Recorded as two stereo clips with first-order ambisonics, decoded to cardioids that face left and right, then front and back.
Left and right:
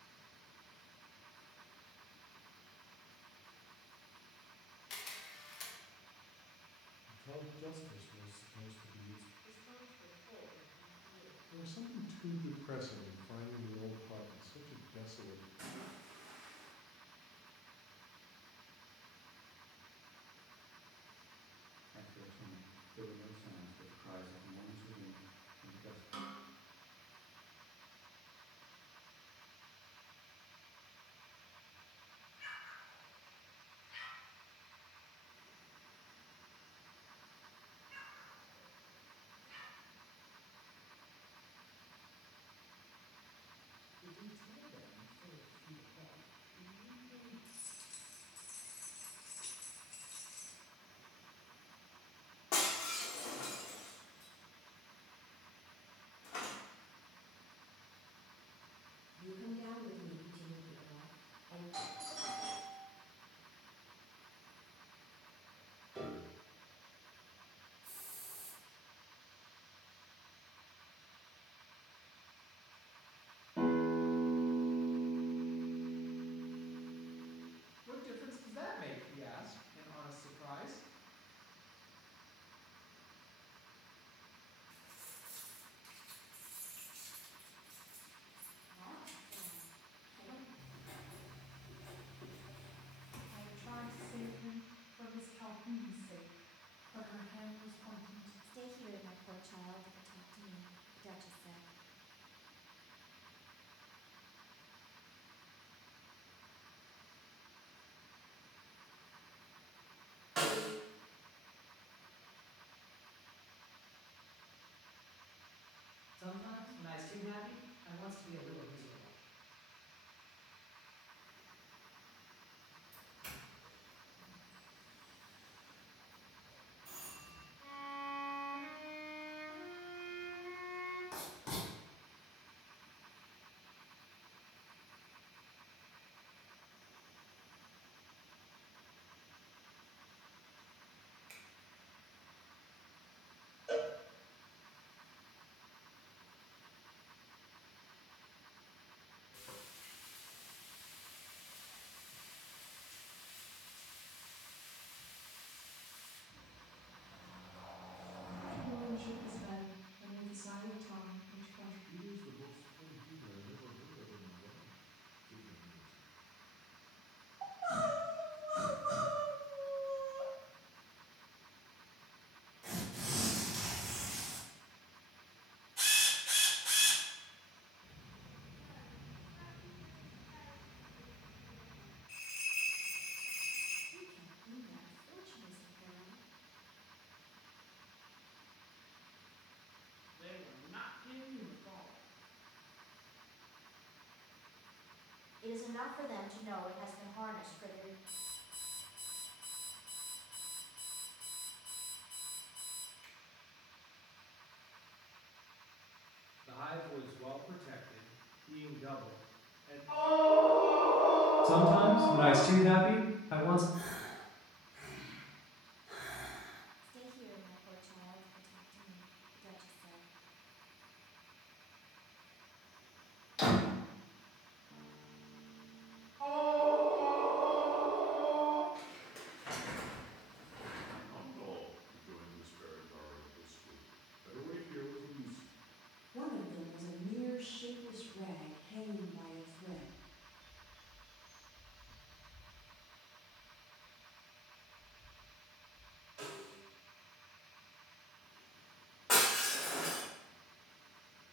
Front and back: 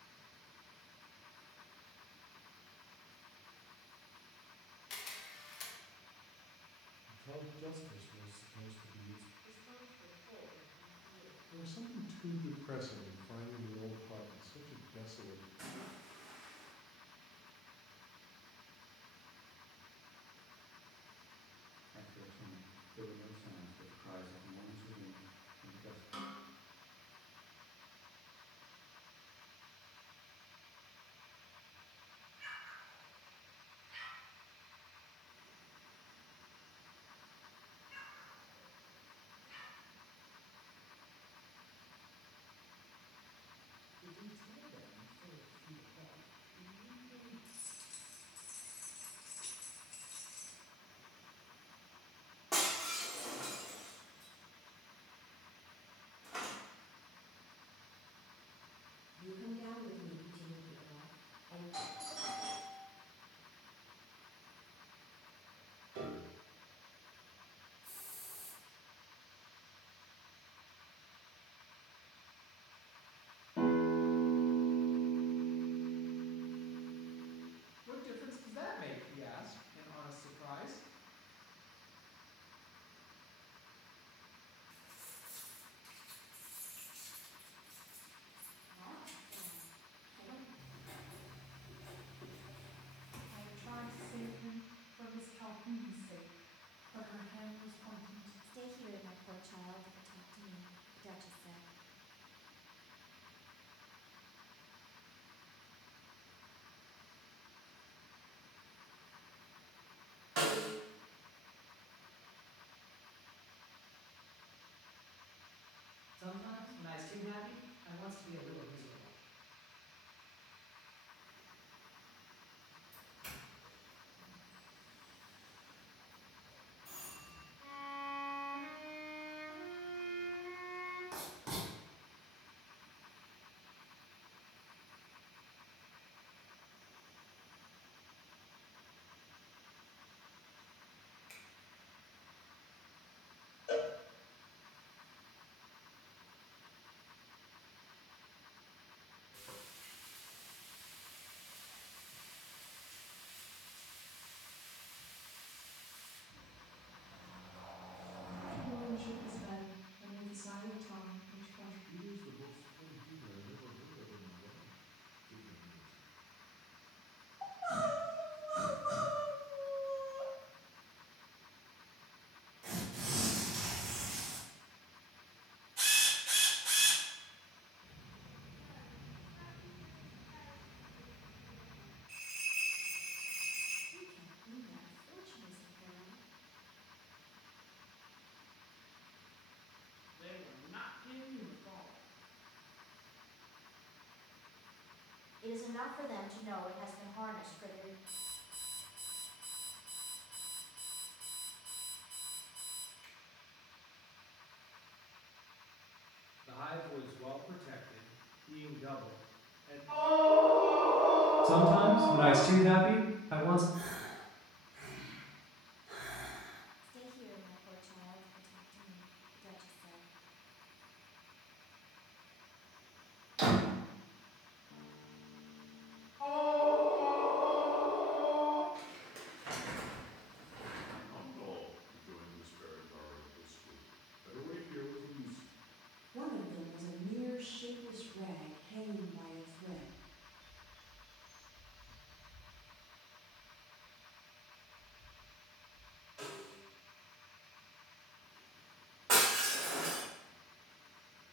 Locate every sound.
4.9 s a camera shutter: 45° left, 0.5 m
7.1 s a man speaking: 130° left, 0.6 m
9.4 s a woman speaking: 130° left, 0.9 m
11.5 s a man speaking: 60° left, 0.5 m
15.6 s a splash: 115° right, 1.6 m
21.9 s a man speaking: 100° right, 1.6 m
26.1 s a snare drum: 105° right, 0.7 m
32.4 s an explosion: 115° left, 1.3 m
37.9 s an explosion: 55° right, 0.8 m
44.0 s a man speaking: 175° right, 1.9 m
47.5 s keys jangling: 45° left, 0.6 m
52.5 s breaking glass: 100° left, 0.7 m
59.2 s a woman speaking: 90° right, 1.2 m
61.7 s a doorbell: 110° right, 1.1 m
66.0 s a piano: 165° right, 0.6 m
67.8 s a hiss: 110° right, 1.6 m
73.6 s a guitar: 20° right, 0.9 m
77.9 s a woman speaking: 20° left, 0.5 m
84.7 s keys jangling: 105° right, 1.7 m
88.7 s a woman speaking: 175° right, 1.7 m
90.6 s writing: 75° left, 0.8 m
93.3 s a woman speaking: straight behind, 1.5 m
98.4 s a woman speaking: 145° right, 0.5 m
110.4 s a snare drum: 155° right, 0.8 m
116.2 s a man speaking: 175° right, 1.8 m
122.9 s a doorbell: 110° right, 1.4 m
127.6 s a violin: 150° right, 1.0 m
131.1 s writing: 130° left, 1.5 m
141.3 s a finger snap: 70° right, 0.6 m
143.7 s a cowbell: 5° right, 0.5 m
149.3 s frying: 125° left, 0.7 m
156.3 s a whoosh: 175° right, 0.6 m
158.6 s a woman speaking: 100° right, 1.3 m
161.9 s a man speaking: 150° right, 0.6 m
167.4 s crying: 100° right, 1.1 m
172.6 s tearing paper: 165° right, 0.7 m
175.8 s a drill: 160° right, 1.6 m
177.8 s a child speaking: 30° left, 0.7 m
182.1 s a bell: 115° left, 0.8 m
183.9 s a woman speaking: 120° right, 1.3 m
190.2 s a woman speaking: 5° left, 0.5 m
195.4 s a woman speaking: 110° right, 1.1 m
198.1 s an alarm clock: straight behind, 1.8 m
203.0 s a finger snap: 120° right, 1.3 m
206.5 s a man speaking: 120° right, 0.8 m
209.9 s a scream: 110° left, 1.6 m
211.4 s a man speaking: 120° left, 0.7 m
213.7 s a gasp: 175° right, 1.8 m
216.8 s a woman speaking: 45° right, 0.6 m
223.4 s a door slam: 150° left, 1.0 m
224.7 s a guitar: 5° left, 0.5 m
226.2 s a scream: 40° right, 0.6 m
228.7 s crumpling: 160° left, 1.1 m
231.0 s a man speaking: 40° right, 0.8 m
236.1 s a woman speaking: 150° left, 1.1 m
239.7 s a bird: 65° right, 0.9 m
246.2 s a snare drum: 105° right, 1.4 m
249.1 s breaking glass: 160° left, 1.6 m